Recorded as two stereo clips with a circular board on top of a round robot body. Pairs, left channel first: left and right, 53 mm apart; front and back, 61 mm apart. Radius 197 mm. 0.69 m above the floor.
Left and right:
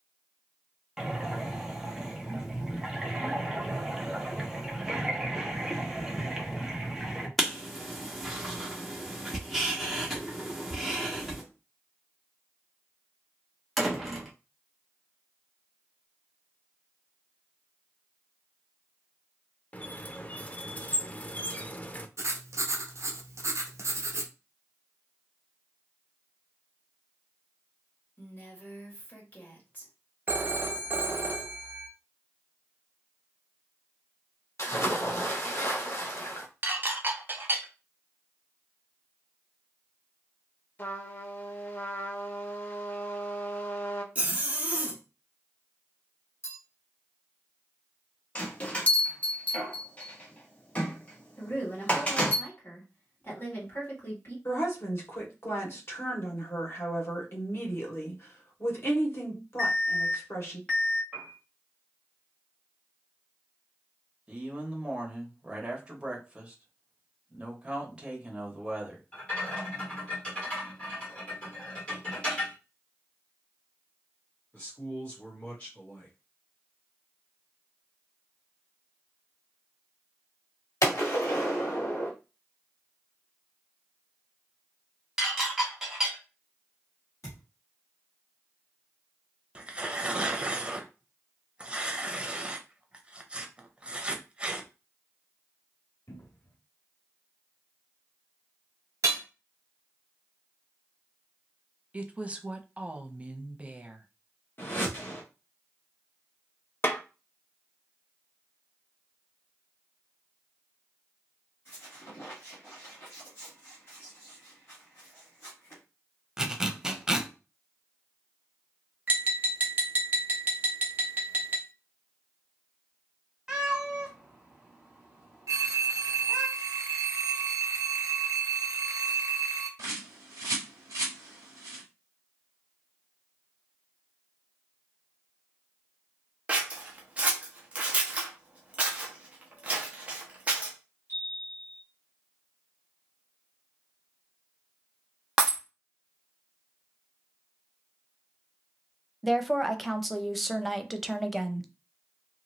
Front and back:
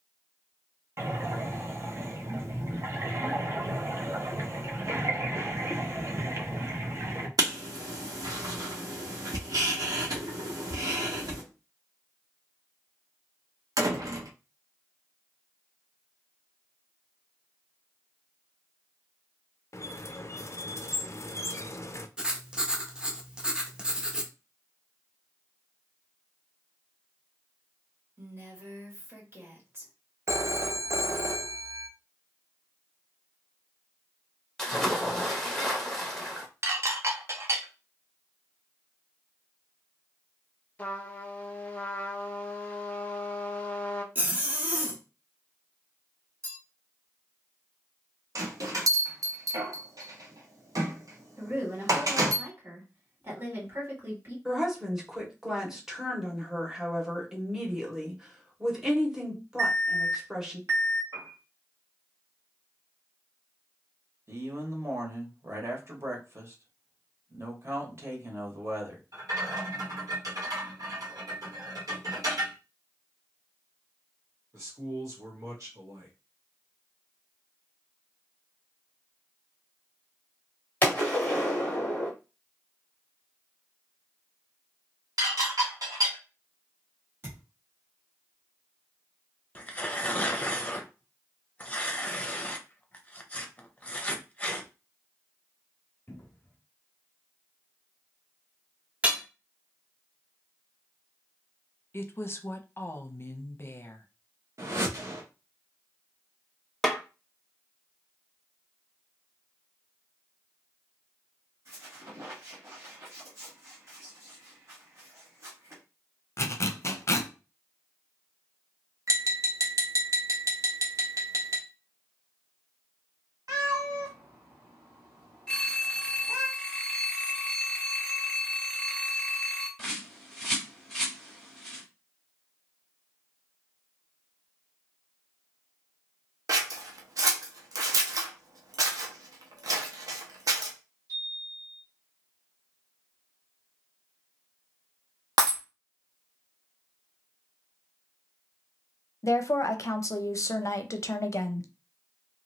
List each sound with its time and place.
1.0 s breathing: 170° right, 1.1 m
7.4 s writing: straight behind, 1.5 m
13.8 s a door slam: straight behind, 1.2 m
19.7 s a squeak: 30° left, 0.6 m
22.2 s writing: 105° right, 0.9 m
28.2 s a woman speaking: 140° left, 2.0 m
30.3 s a phone ringing: 140° right, 0.6 m
34.6 s a splash: 80° left, 1.4 m
36.6 s dishes clattering: 140° right, 0.7 m
40.8 s a trumpet: 55° left, 0.9 m
44.1 s a zipper: 135° right, 1.1 m
46.4 s a bell: 130° left, 1.5 m
48.4 s a bell: 155° left, 1.0 m
51.4 s a woman speaking: 130° left, 2 m
54.5 s a woman speaking: 95° left, 1.6 m
59.6 s an alarm: 155° left, 2 m
61.1 s a piano: 160° right, 1.4 m
64.3 s a man speaking: 155° right, 1.6 m
69.1 s a rattle: 160° left, 1.5 m
74.5 s a man speaking: 150° left, 1.7 m
80.8 s a gunshot: 60° left, 1.2 m
85.2 s dishes clattering: 175° right, 1.6 m
87.2 s a thud: 130° left, 1.1 m
89.5 s tearing paper: 45° right, 0.9 m
96.1 s a cupboard door: 60° left, 1.0 m
99.0 s hammering: 110° right, 0.7 m
101.9 s a woman speaking: 30° right, 0.8 m
104.6 s a whoosh: 140° left, 1.2 m
106.8 s a snare drum: 85° left, 1.0 m
111.7 s a squeak: 135° left, 1.6 m
116.4 s a zipper: 15° right, 0.7 m
119.1 s tapping: 150° right, 0.9 m
123.5 s a cat meowing: 170° right, 1.9 m
125.5 s a phone ringing: 80° right, 0.7 m
129.8 s a bird: 85° right, 0.7 m
136.5 s scissors: 155° right, 0.5 m
141.1 s a chime: 140° left, 1.4 m
145.4 s breaking glass: 170° right, 0.7 m
149.2 s a woman speaking: straight ahead, 0.7 m